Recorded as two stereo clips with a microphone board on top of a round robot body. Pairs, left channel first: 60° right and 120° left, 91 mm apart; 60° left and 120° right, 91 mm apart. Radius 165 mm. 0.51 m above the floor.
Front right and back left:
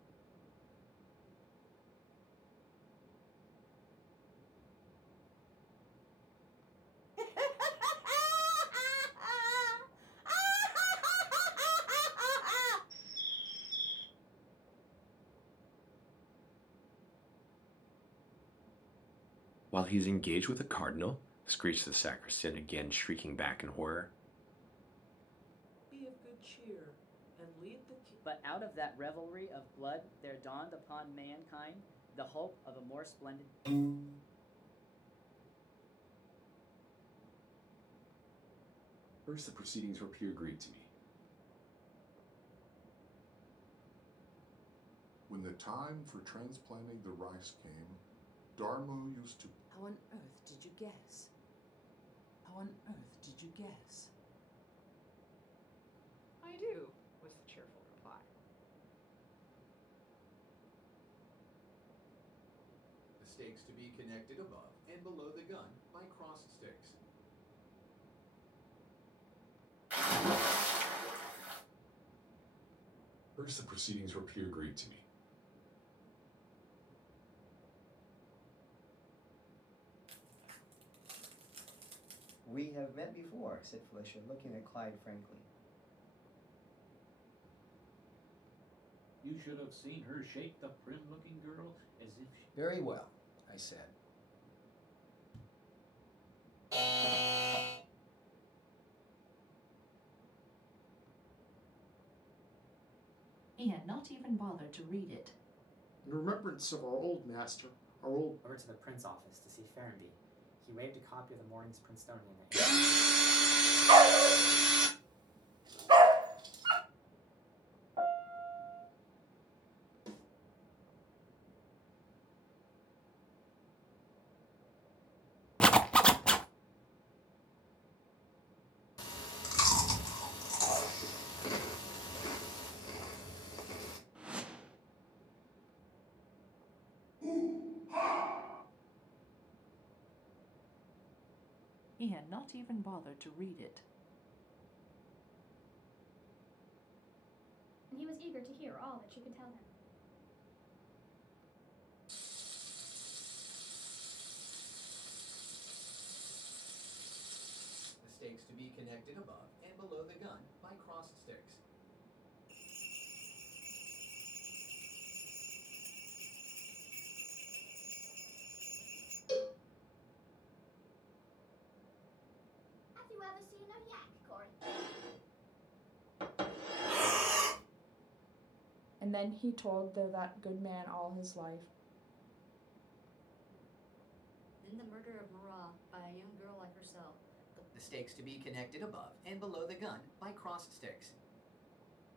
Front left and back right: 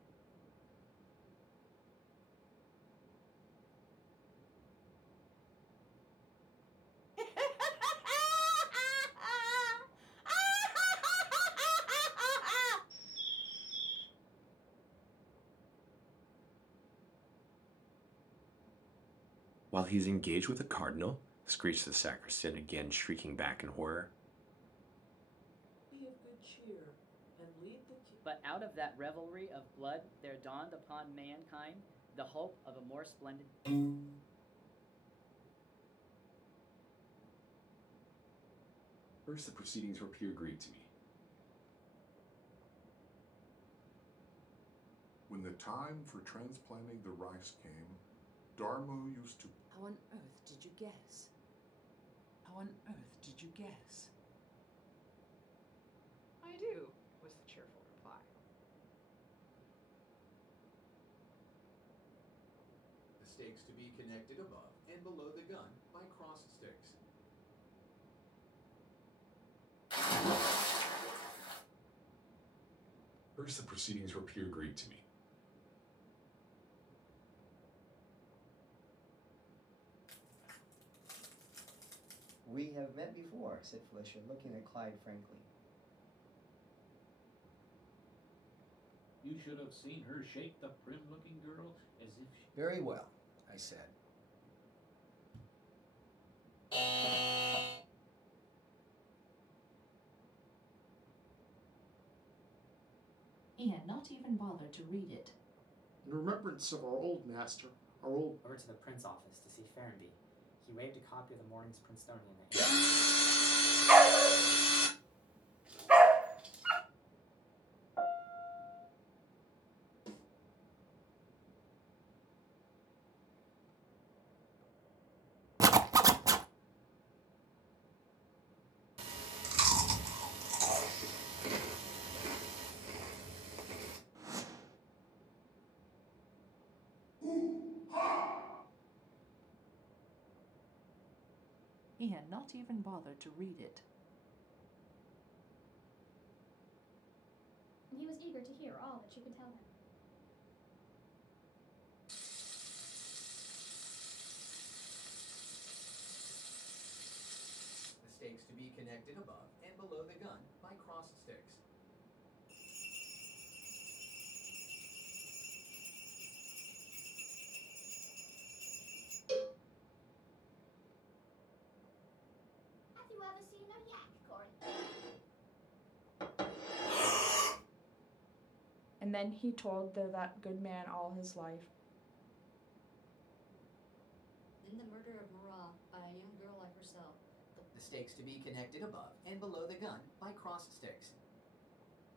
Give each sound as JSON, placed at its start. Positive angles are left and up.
{"t": 7.2, "sound": "laughter", "azimuth_deg": 145, "distance_m": 1.2}
{"t": 12.9, "sound": "a bird", "azimuth_deg": 70, "distance_m": 2.5}
{"t": 19.7, "sound": "a man speaking", "azimuth_deg": -100, "distance_m": 0.6}
{"t": 25.9, "sound": "a woman speaking", "azimuth_deg": 35, "distance_m": 1.6}
{"t": 28.2, "sound": "a man speaking", "azimuth_deg": -65, "distance_m": 0.7}
{"t": 33.6, "sound": "a piano", "azimuth_deg": 85, "distance_m": 2.5}
{"t": 39.3, "sound": "a man speaking", "azimuth_deg": 95, "distance_m": 0.9}
{"t": 45.3, "sound": "a man speaking", "azimuth_deg": 120, "distance_m": 1.1}
{"t": 49.7, "sound": "a woman speaking", "azimuth_deg": -95, "distance_m": 0.8}
{"t": 52.5, "sound": "a woman speaking", "azimuth_deg": -20, "distance_m": 0.9}
{"t": 56.4, "sound": "a woman speaking", "azimuth_deg": -5, "distance_m": 0.9}
{"t": 63.2, "sound": "a man speaking", "azimuth_deg": 90, "distance_m": 3.0}
{"t": 69.9, "sound": "a splash", "azimuth_deg": 50, "distance_m": 2.0}
{"t": 73.4, "sound": "a man speaking", "azimuth_deg": 155, "distance_m": 1.7}
{"t": 80.1, "sound": "a crack", "azimuth_deg": 115, "distance_m": 0.5}
{"t": 82.5, "sound": "a man speaking", "azimuth_deg": -120, "distance_m": 1.9}
{"t": 89.2, "sound": "a man speaking", "azimuth_deg": 75, "distance_m": 1.0}
{"t": 92.6, "sound": "a man speaking", "azimuth_deg": -85, "distance_m": 1.0}
{"t": 95.3, "sound": "a thud", "azimuth_deg": -155, "distance_m": 1.7}
{"t": 96.7, "sound": "a buzzer", "azimuth_deg": 75, "distance_m": 1.8}
{"t": 103.6, "sound": "a woman speaking", "azimuth_deg": 55, "distance_m": 2.5}
{"t": 106.0, "sound": "a man speaking", "azimuth_deg": -95, "distance_m": 1.4}
{"t": 108.4, "sound": "a man speaking", "azimuth_deg": 80, "distance_m": 1.6}
{"t": 112.5, "sound": "a drill", "azimuth_deg": 40, "distance_m": 2.5}
{"t": 113.9, "sound": "a dog barking", "azimuth_deg": 160, "distance_m": 0.6}
{"t": 118.0, "sound": "a piano", "azimuth_deg": 125, "distance_m": 0.8}
{"t": 120.1, "sound": "a snare drum", "azimuth_deg": 80, "distance_m": 3.0}
{"t": 125.6, "sound": "a zipper", "azimuth_deg": -135, "distance_m": 0.5}
{"t": 129.0, "sound": "chewing", "azimuth_deg": -110, "distance_m": 1.0}
{"t": 134.2, "sound": "a whoosh", "azimuth_deg": -165, "distance_m": 0.6}
{"t": 137.2, "sound": "a shout", "azimuth_deg": 45, "distance_m": 1.9}
{"t": 142.0, "sound": "a woman speaking", "azimuth_deg": -100, "distance_m": 0.7}
{"t": 147.9, "sound": "a woman speaking", "azimuth_deg": 45, "distance_m": 1.8}
{"t": 152.1, "sound": "frying", "azimuth_deg": 145, "distance_m": 1.6}
{"t": 158.0, "sound": "a man speaking", "azimuth_deg": 115, "distance_m": 2.0}
{"t": 162.5, "sound": "a bell", "azimuth_deg": 60, "distance_m": 2.5}
{"t": 169.3, "sound": "a cowbell", "azimuth_deg": -105, "distance_m": 0.9}
{"t": 172.9, "sound": "a woman speaking", "azimuth_deg": 75, "distance_m": 2.5}
{"t": 174.6, "sound": "dishes clattering", "azimuth_deg": 100, "distance_m": 2.5}
{"t": 176.8, "sound": "breathing", "azimuth_deg": 45, "distance_m": 2.0}
{"t": 179.0, "sound": "a woman speaking", "azimuth_deg": 140, "distance_m": 0.9}
{"t": 184.6, "sound": "a woman speaking", "azimuth_deg": 50, "distance_m": 1.4}
{"t": 187.7, "sound": "a man speaking", "azimuth_deg": 35, "distance_m": 1.6}